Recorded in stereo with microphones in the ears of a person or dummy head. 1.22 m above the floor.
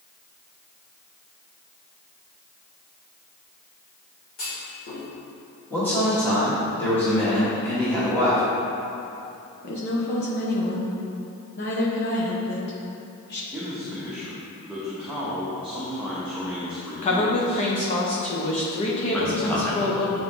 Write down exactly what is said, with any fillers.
Once on a time, there was a man, and he had a wife. There's no fault in anyone. Neither can I help it. In this edition, the towel sometimes remains free. Covered with cream sauce to which three tablespoons full of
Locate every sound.
4.4 s a clunk: 45° left (ahead or behind), 1.8 m
5.7 s a man speaking: 10° left (ahead or behind), 1.8 m
9.6 s a woman speaking: 55° left (ahead or behind), 1.2 m
13.5 s a man speaking: 5° right (ahead or behind), 1.0 m
17.0 s a woman speaking: 40° left (ahead or behind), 0.9 m
19.1 s a man speaking: 10° left (ahead or behind), 1.5 m